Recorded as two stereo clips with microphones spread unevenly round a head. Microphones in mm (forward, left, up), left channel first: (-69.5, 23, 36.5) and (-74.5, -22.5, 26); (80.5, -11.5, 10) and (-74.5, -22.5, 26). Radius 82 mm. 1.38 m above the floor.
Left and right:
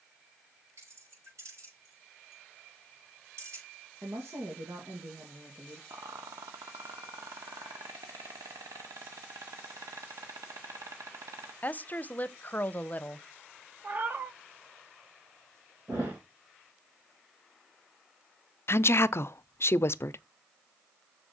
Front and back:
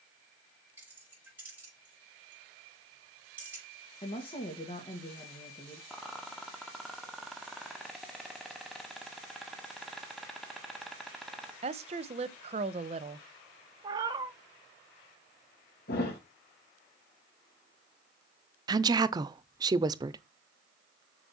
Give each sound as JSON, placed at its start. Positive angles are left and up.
{"t": 0.8, "sound": "keys jangling", "azimuth_deg": -100, "distance_m": 6.0}
{"t": 4.0, "sound": "a woman speaking", "azimuth_deg": -50, "distance_m": 1.9}
{"t": 5.9, "sound": "a rattle", "azimuth_deg": -90, "distance_m": 1.8}
{"t": 11.6, "sound": "a woman speaking", "azimuth_deg": 130, "distance_m": 0.7}
{"t": 13.8, "sound": "a cat meowing", "azimuth_deg": -130, "distance_m": 1.4}
{"t": 15.9, "sound": "a thud", "azimuth_deg": -25, "distance_m": 4.0}
{"t": 18.7, "sound": "a woman speaking", "azimuth_deg": 115, "distance_m": 0.6}